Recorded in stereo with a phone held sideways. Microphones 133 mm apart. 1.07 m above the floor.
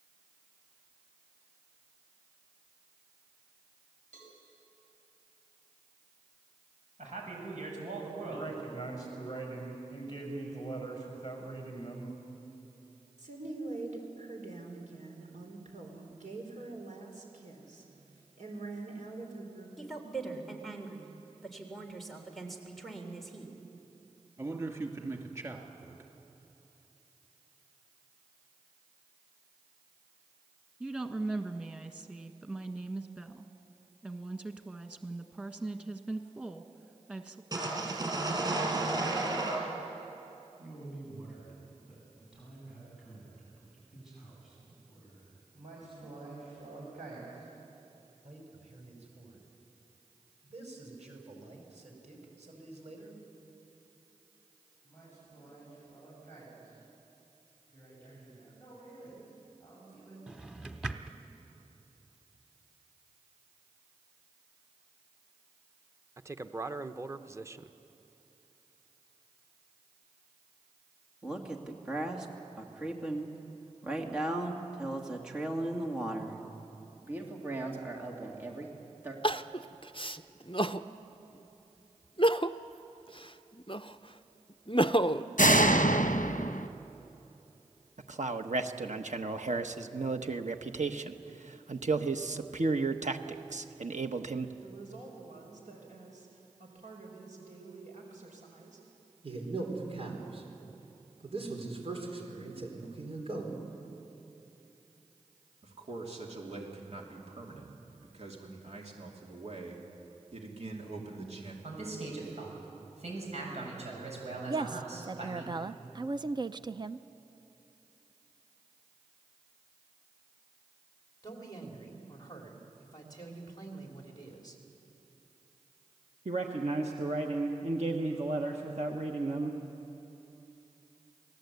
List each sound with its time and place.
4.1 s a cowbell: 80° right, 5.5 m
7.0 s a man speaking: 65° right (ahead or behind), 6.5 m
8.3 s a man speaking: 30° left (ahead or behind), 6 m
13.2 s a woman speaking: 70° right (ahead or behind), 4.5 m
19.8 s a woman speaking: centre (ahead or behind), 3.5 m
24.4 s a man speaking: 25° right (ahead or behind), 2.5 m
30.8 s a woman speaking: 10° right (ahead or behind), 1.3 m
37.5 s sawing: 35° right (ahead or behind), 4.5 m
40.6 s a man speaking: 5° right (ahead or behind), 7.5 m
45.5 s a man speaking: 65° right (ahead or behind), 5.5 m
48.2 s a man speaking: 60° right (ahead or behind), 5 m
54.8 s a man speaking: 15° left (ahead or behind), 7.5 m
60.3 s a drawer: 5° right (ahead or behind), 1.1 m
66.2 s a man speaking: 20° right (ahead or behind), 0.8 m
71.2 s a man speaking: 5° right (ahead or behind), 2.5 m
77.0 s a man speaking: 15° right (ahead or behind), 2.5 m
79.2 s crying: 40° left (ahead or behind), 0.5 m
85.4 s a door slam: 85° left, 0.8 m
88.0 s a man speaking: 65° right (ahead or behind), 1.2 m
94.6 s a woman speaking: 75° right (ahead or behind), 4.5 m
99.2 s a man speaking: 50° right (ahead or behind), 4.5 m
105.6 s a man speaking: 50° right (ahead or behind), 2.5 m
111.6 s a man speaking: 55° right (ahead or behind), 6.5 m
114.5 s a woman speaking: 35° right (ahead or behind), 0.6 m
121.2 s a man speaking: 30° left (ahead or behind), 3.5 m
126.2 s a man speaking: 55° right (ahead or behind), 1.3 m